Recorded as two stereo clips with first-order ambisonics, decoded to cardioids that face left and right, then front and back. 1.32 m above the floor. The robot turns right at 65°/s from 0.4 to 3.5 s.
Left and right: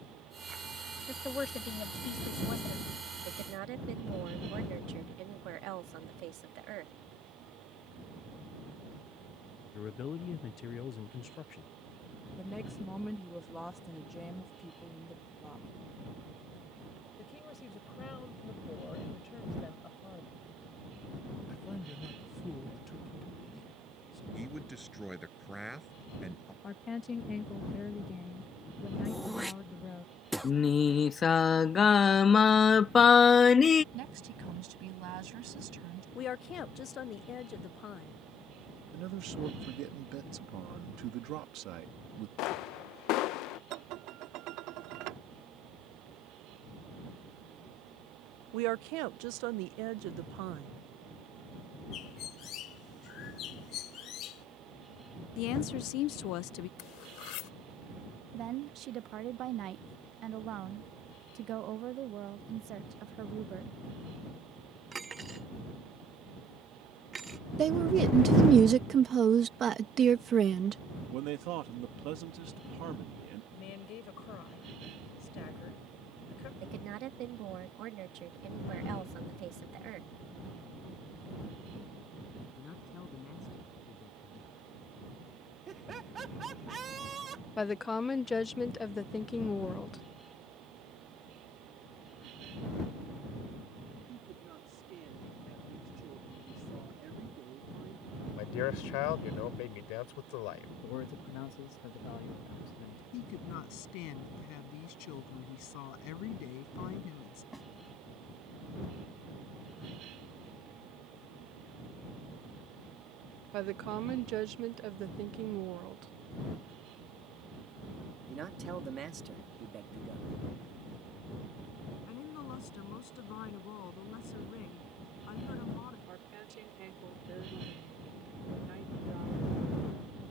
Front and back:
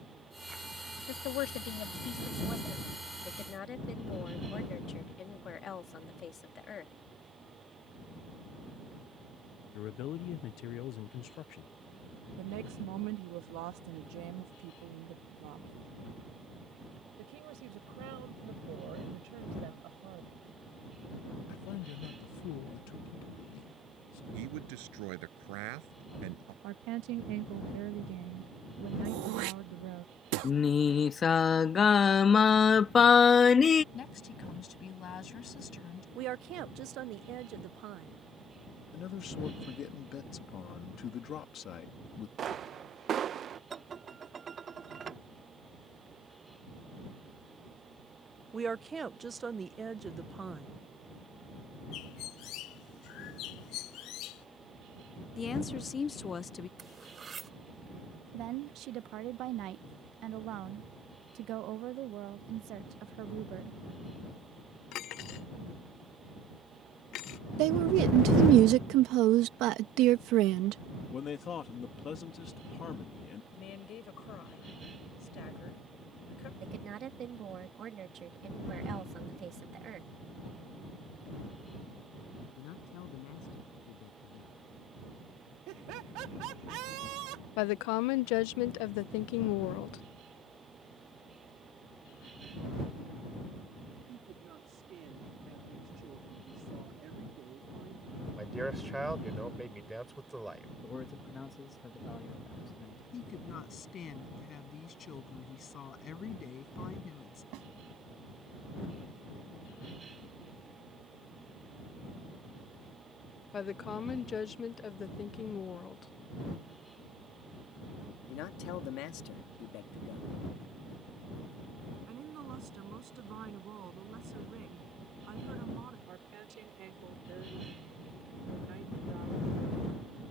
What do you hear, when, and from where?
1.1 s a woman speaking: 10° right; by 2.8 s 105° left
3.2 s a woman speaking: 80° right; by 7.0 s 65° right
9.7 s a man speaking: 35° left
12.4 s a woman speaking: straight behind
17.2 s a woman speaking: 160° left
21.5 s a man speaking: 10° left
24.3 s a man speaking: 175° right
26.6 s a woman speaking: 160° left
29.1 s throat clearing: 175° right
30.4 s singing: 45° left
33.9 s a woman speaking: 60° right
36.1 s a woman speaking: 145° left
38.9 s a man speaking: 55° right
42.4 s a pop: 120° left
43.7 s dishes clattering: 115° right
48.5 s a woman speaking: 110° right
51.9 s a bird: 40° left
55.4 s a woman speaking: 70° left
56.8 s cutlery clinking: 115° left
58.3 s a woman speaking: 135° right
64.9 s cutlery clinking: 25° right
67.6 s a woman speaking: 150° right
71.1 s a man speaking: 65° right
73.5 s a woman speaking: 50° left
76.6 s a woman speaking: 125° right
82.6 s a man speaking: 25° left
85.7 s laughter: 155° right
87.6 s a woman speaking: 10° left
94.1 s a woman speaking: 135° right
98.4 s a man speaking: 95° left
100.8 s a man speaking: 75° left
103.1 s a woman speaking: 65° left
107.5 s a snare drum: straight behind
113.5 s a woman speaking: 70° right
118.3 s a man speaking: 35° right
122.1 s a woman speaking: 125° left
126.1 s a woman speaking: 130° right